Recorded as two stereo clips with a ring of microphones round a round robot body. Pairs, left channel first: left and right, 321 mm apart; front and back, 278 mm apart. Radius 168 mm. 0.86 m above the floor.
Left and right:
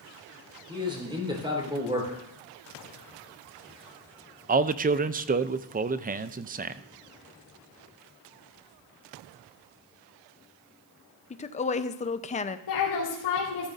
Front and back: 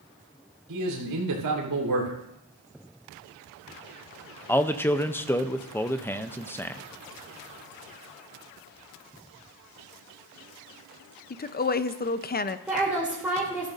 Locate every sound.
0.7 s a man speaking: 165° right, 4 m
4.5 s a man speaking: 70° right, 0.5 m
11.3 s a woman speaking: 35° left, 0.7 m
12.7 s a woman speaking: 95° left, 3 m